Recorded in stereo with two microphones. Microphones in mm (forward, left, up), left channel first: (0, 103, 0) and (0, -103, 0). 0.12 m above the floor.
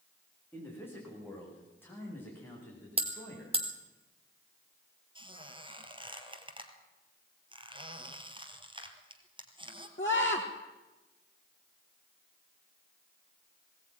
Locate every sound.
0.5 s a man speaking: 10° left (ahead or behind), 9.5 m
3.0 s a bell: 25° right (ahead or behind), 2 m
5.2 s a squeak: 25° right (ahead or behind), 2 m
10.0 s a scream: 55° left (ahead or behind), 2.5 m